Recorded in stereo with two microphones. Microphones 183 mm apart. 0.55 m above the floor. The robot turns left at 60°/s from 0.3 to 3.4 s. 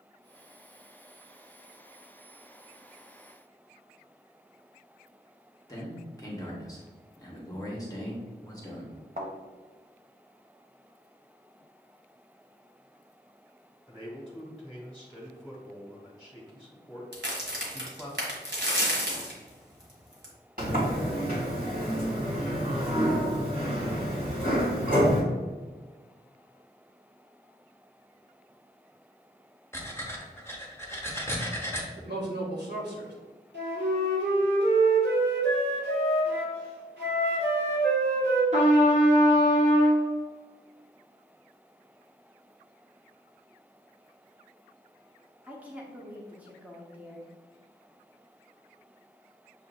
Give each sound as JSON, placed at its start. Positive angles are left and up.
{"t": 5.7, "sound": "a man speaking", "side_deg": 20, "distance_m": 1.1}
{"t": 9.2, "sound": "a thud", "side_deg": -50, "distance_m": 1.0}
{"t": 13.9, "sound": "a man speaking", "side_deg": 0, "distance_m": 1.4}
{"t": 17.1, "sound": "a crack", "side_deg": -75, "distance_m": 1.3}
{"t": 20.6, "sound": "a sliding door", "side_deg": -55, "distance_m": 1.9}
{"t": 29.7, "sound": "breathing", "side_deg": 15, "distance_m": 0.8}
{"t": 32.0, "sound": "a woman speaking", "side_deg": -70, "distance_m": 1.9}
{"t": 33.5, "sound": "a flute", "side_deg": -80, "distance_m": 1.5}
{"t": 38.5, "sound": "a trumpet", "side_deg": -40, "distance_m": 1.4}
{"t": 45.5, "sound": "a woman speaking", "side_deg": -10, "distance_m": 0.8}